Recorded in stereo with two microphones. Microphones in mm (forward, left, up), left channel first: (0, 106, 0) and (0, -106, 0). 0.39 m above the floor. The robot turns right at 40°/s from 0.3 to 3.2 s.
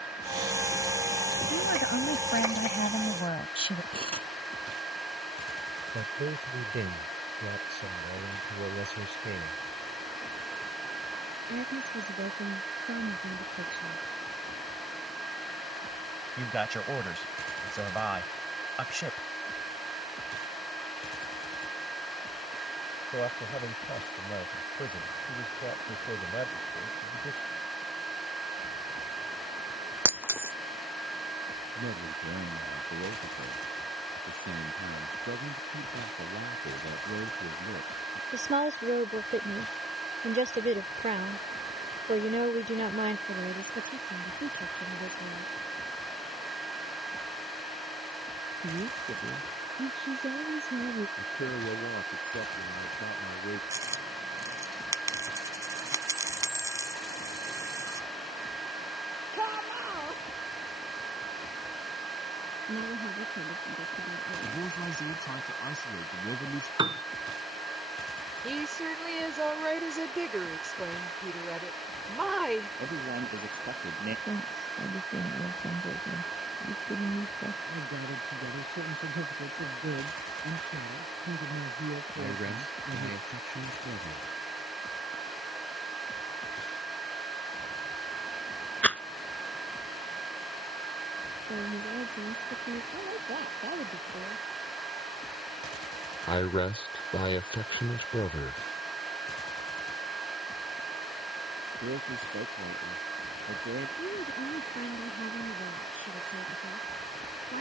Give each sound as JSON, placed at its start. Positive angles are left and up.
{"t": 1.5, "sound": "a woman speaking", "azimuth_deg": 85}
{"t": 3.9, "sound": "cutlery clinking", "side_deg": -25}
{"t": 5.9, "sound": "a man speaking", "side_deg": -50}
{"t": 11.5, "sound": "a woman speaking", "side_deg": -55}
{"t": 16.4, "sound": "a man speaking", "side_deg": 0}
{"t": 23.1, "sound": "a man speaking", "side_deg": 25}
{"t": 30.1, "sound": "breaking glass", "side_deg": -10}
{"t": 31.8, "sound": "a man speaking", "side_deg": -60}
{"t": 38.3, "sound": "a woman speaking", "side_deg": -30}
{"t": 43.3, "sound": "a woman speaking", "side_deg": -35}
{"t": 48.6, "sound": "a woman speaking", "side_deg": -25}
{"t": 51.2, "sound": "a man speaking", "side_deg": 55}
{"t": 53.7, "sound": "a dropped coin", "side_deg": -15}
{"t": 59.3, "sound": "a shout", "side_deg": -10}
{"t": 62.7, "sound": "a woman speaking", "side_deg": -35}
{"t": 64.4, "sound": "a man speaking", "side_deg": 20}
{"t": 66.8, "sound": "a piano", "side_deg": -20}
{"t": 68.4, "sound": "a woman speaking", "side_deg": 0}
{"t": 72.8, "sound": "a man speaking", "side_deg": -40}
{"t": 74.3, "sound": "a woman speaking", "side_deg": 15}
{"t": 77.7, "sound": "a man speaking", "side_deg": -60}
{"t": 82.2, "sound": "a man speaking", "side_deg": -50}
{"t": 88.8, "sound": "a rattle", "side_deg": 5}
{"t": 91.5, "sound": "a woman speaking", "side_deg": -35}
{"t": 92.9, "sound": "a woman speaking", "side_deg": -35}
{"t": 96.3, "sound": "a man speaking", "side_deg": 20}
{"t": 101.8, "sound": "a man speaking", "side_deg": -65}
{"t": 104.0, "sound": "a woman speaking", "side_deg": 35}